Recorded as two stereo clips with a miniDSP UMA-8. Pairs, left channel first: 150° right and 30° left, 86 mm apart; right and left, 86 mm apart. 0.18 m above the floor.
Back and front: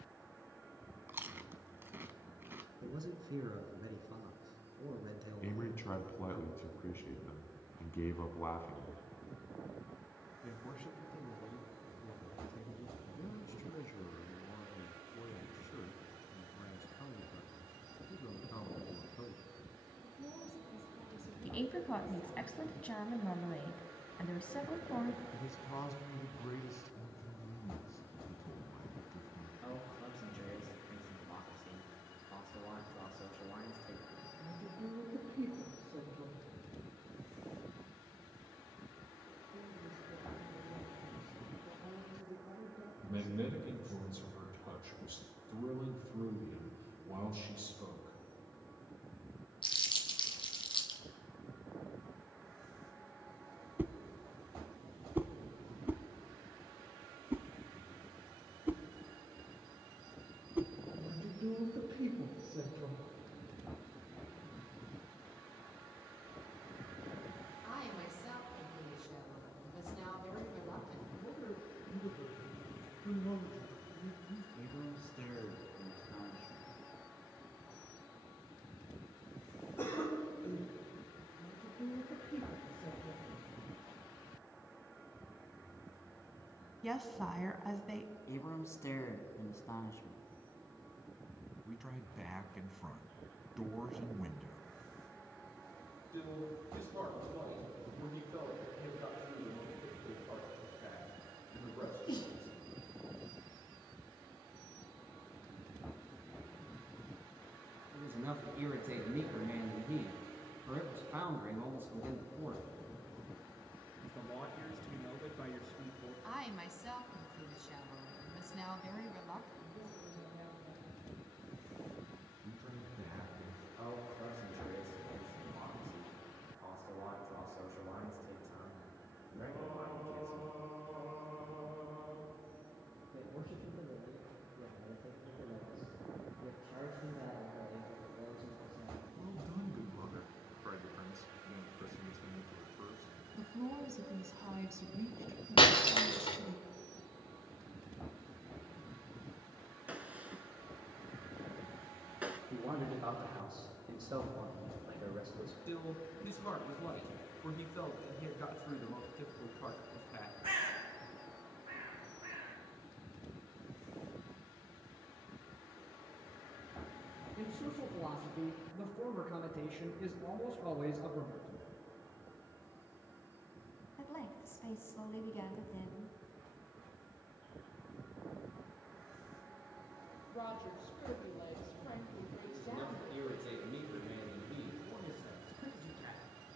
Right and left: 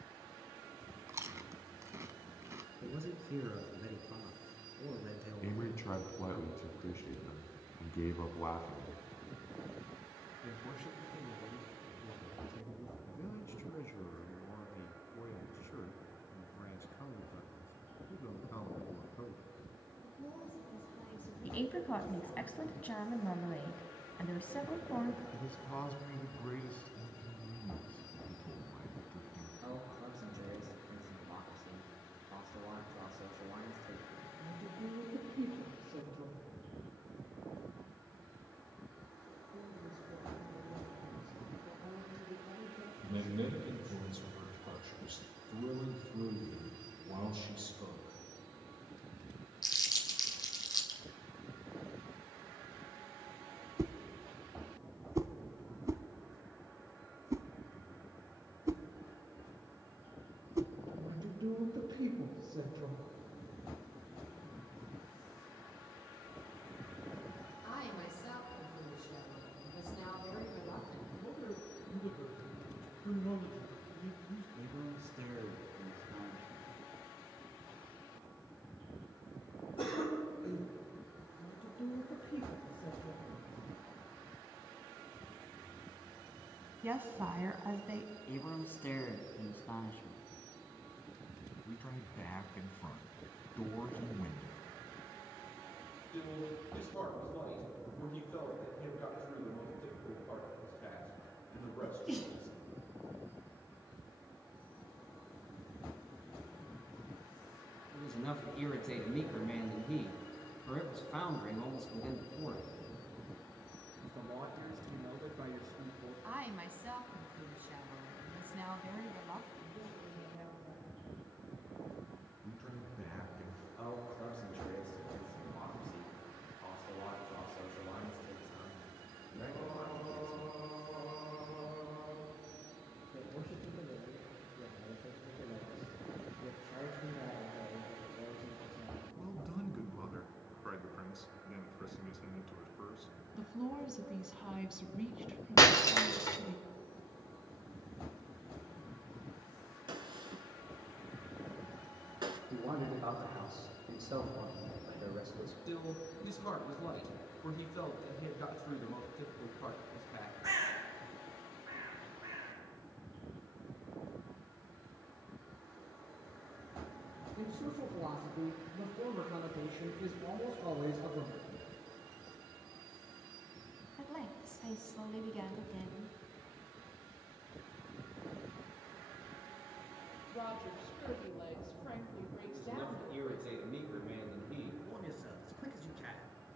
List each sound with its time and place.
1.1 s chewing: 70° left, 0.7 m
2.8 s a man speaking: 40° left, 1.5 m
5.4 s a man speaking: 110° right, 1.2 m
10.4 s a man speaking: 155° left, 1.7 m
13.1 s a man speaking: 125° right, 1.3 m
20.0 s a woman speaking: 20° right, 3 m
21.4 s a woman speaking: 110° right, 1.1 m
25.3 s a man speaking: 150° right, 1.2 m
29.6 s a man speaking: 120° left, 2 m
34.1 s a woman speaking: 70° left, 5.5 m
39.5 s a woman speaking: 65° left, 3 m
43.0 s a man speaking: 75° left, 4.5 m
49.6 s crumpling: 130° right, 2.5 m
53.8 s a whoosh: 85° left, 0.6 m
60.8 s a woman speaking: 60° left, 4.5 m
67.6 s a woman speaking: 50° right, 6 m
71.2 s a man speaking: 100° right, 3 m
74.5 s a man speaking: 135° left, 1.7 m
79.8 s a cough: 85° right, 5.5 m
81.2 s a woman speaking: 75° right, 4 m
86.8 s a woman speaking: 120° left, 1.0 m
88.3 s a man speaking: 135° right, 1.4 m
91.7 s a man speaking: 50° right, 1.1 m
96.1 s a man speaking: 20° right, 7.5 m
101.8 s a sneeze: 165° right, 2.5 m
107.9 s a man speaking: 10° right, 1.5 m
114.0 s a man speaking: 125° left, 2.0 m
116.2 s a woman speaking: 105° left, 1.3 m
119.6 s a man speaking: 5° right, 6.5 m
122.4 s a man speaking: 5° right, 2.5 m
123.8 s a man speaking: 15° right, 6.5 m
129.5 s singing: 45° right, 8 m
133.1 s a man speaking: straight ahead, 3 m
139.2 s a man speaking: straight ahead, 1.5 m
143.4 s a woman speaking: 15° left, 1.4 m
145.6 s breaking glass: 140° right, 1.9 m
149.9 s a gunshot: 105° left, 0.9 m
152.5 s a man speaking: 60° left, 6.5 m
155.7 s a man speaking: 95° right, 1.9 m
160.4 s a bird: 40° left, 6 m
167.4 s a man speaking: 95° left, 2 m
174.0 s a woman speaking: 160° right, 1.4 m
180.3 s a woman speaking: 110° right, 3.5 m
182.4 s a man speaking: 20° left, 5.5 m
184.8 s a man speaking: 5° left, 2.5 m